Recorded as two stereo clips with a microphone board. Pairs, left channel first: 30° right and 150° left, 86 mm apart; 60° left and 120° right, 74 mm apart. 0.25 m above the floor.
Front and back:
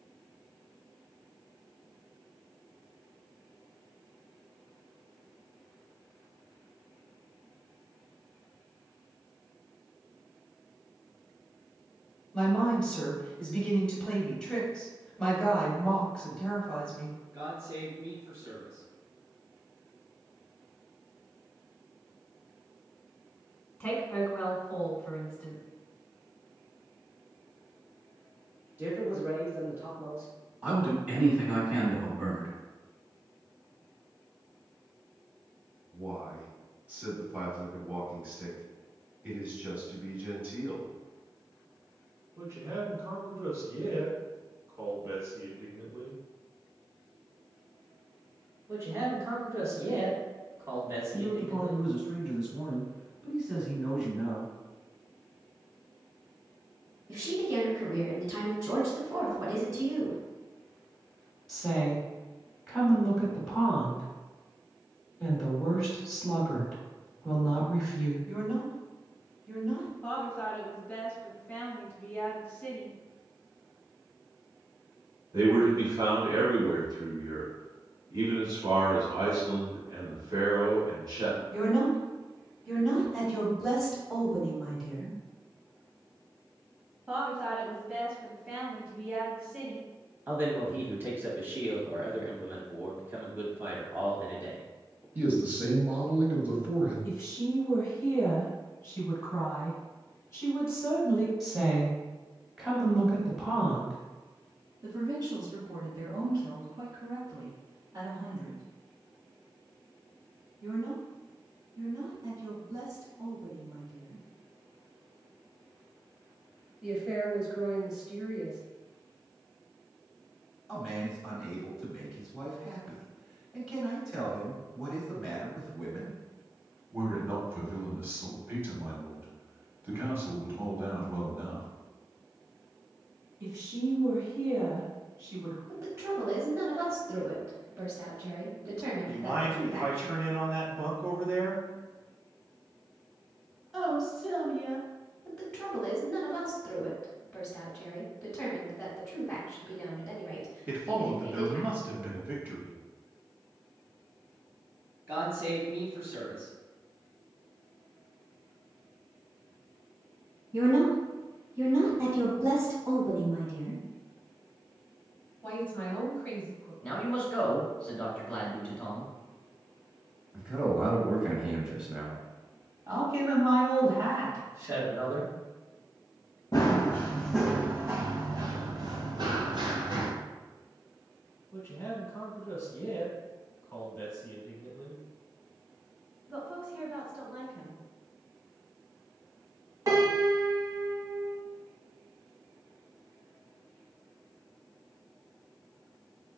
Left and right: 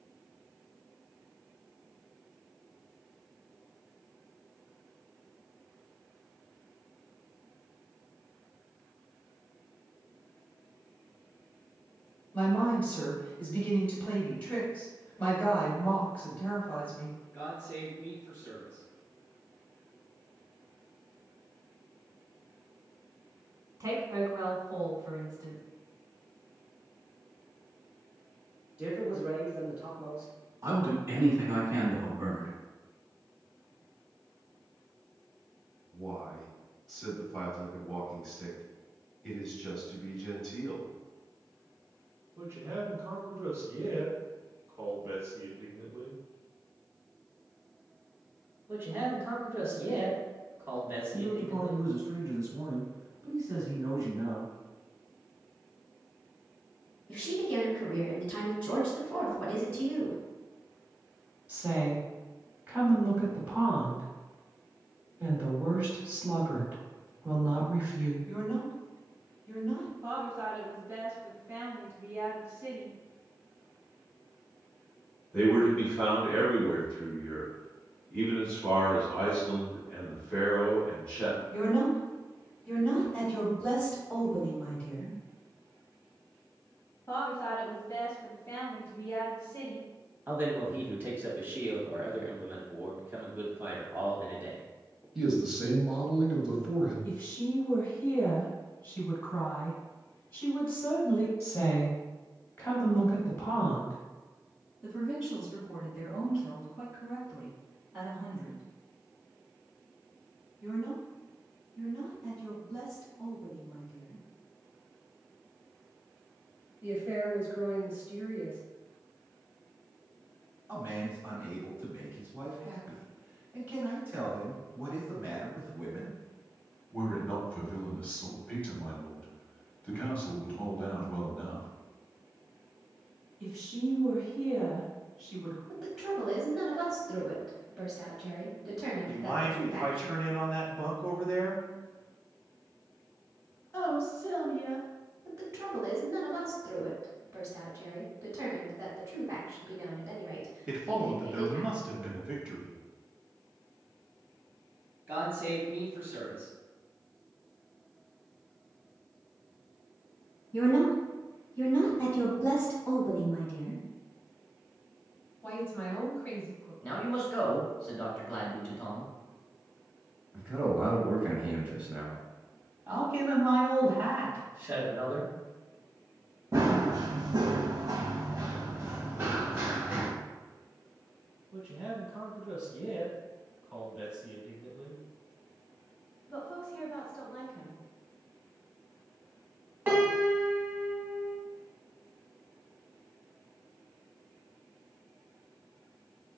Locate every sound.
12.3 s a woman speaking: 35° left, 1.1 m
17.3 s a man speaking: 115° left, 1.9 m
23.8 s a woman speaking: 100° right, 1.5 m
28.8 s a man speaking: straight behind, 1.6 m
30.6 s a man speaking: 145° right, 1.3 m
35.9 s a man speaking: 135° left, 1.3 m
42.4 s a man speaking: 165° right, 1.5 m
48.7 s a man speaking: 170° right, 1.5 m
51.1 s a man speaking: 130° right, 1.6 m
57.1 s a woman speaking: 125° left, 1.8 m
61.5 s a woman speaking: 110° right, 1.3 m
68.3 s a woman speaking: 95° left, 1.3 m
70.0 s a woman speaking: 90° right, 1.3 m
75.3 s a man speaking: 135° left, 1.9 m
81.5 s a woman speaking: 60° left, 1.5 m
87.1 s a woman speaking: 85° left, 1.2 m
90.3 s a man speaking: 165° right, 1.1 m
95.2 s a man speaking: 165° left, 1.0 m
97.0 s a woman speaking: 5° left, 1.3 m
101.4 s a woman speaking: 75° left, 1.0 m
104.8 s a woman speaking: 150° left, 1.7 m
110.6 s a woman speaking: 150° left, 2.0 m
116.8 s a woman speaking: 135° right, 1.3 m
120.7 s a man speaking: 130° right, 1.5 m
126.9 s a man speaking: 115° left, 1.1 m
133.4 s a woman speaking: 150° left, 1.8 m
135.7 s a woman speaking: 155° left, 1.2 m
139.1 s a man speaking: 115° left, 1.6 m
143.7 s a woman speaking: 65° left, 1.2 m
145.2 s a woman speaking: 110° right, 1.5 m
150.7 s a man speaking: 175° right, 1.0 m
155.1 s a man speaking: 165° right, 1.9 m
160.5 s a woman speaking: 115° left, 1.5 m
165.4 s a woman speaking: 20° left, 1.1 m
166.8 s a man speaking: 20° left, 1.0 m
170.3 s a man speaking: 145° right, 1.0 m
172.9 s a man speaking: 175° right, 1.5 m
176.5 s running footsteps: 75° right, 0.8 m; by 180.1 s 170° left, 1.9 m
181.5 s a man speaking: 55° right, 1.6 m
186.3 s a woman speaking: 110° left, 1.3 m
189.9 s a piano: straight behind, 1.0 m